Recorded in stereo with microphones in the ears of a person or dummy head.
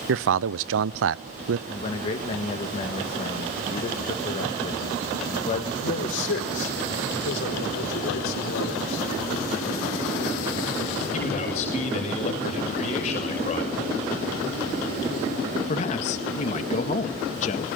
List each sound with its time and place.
0.1 s a man speaking: 70° right (ahead or behind), 0.6 m
1.7 s a man speaking: 30° left (ahead or behind), 2.5 m
5.8 s a man speaking: 65° left (ahead or behind), 4 m
11.1 s a man speaking: 40° left (ahead or behind), 6.5 m
15.7 s a man speaking: 45° left (ahead or behind), 2.5 m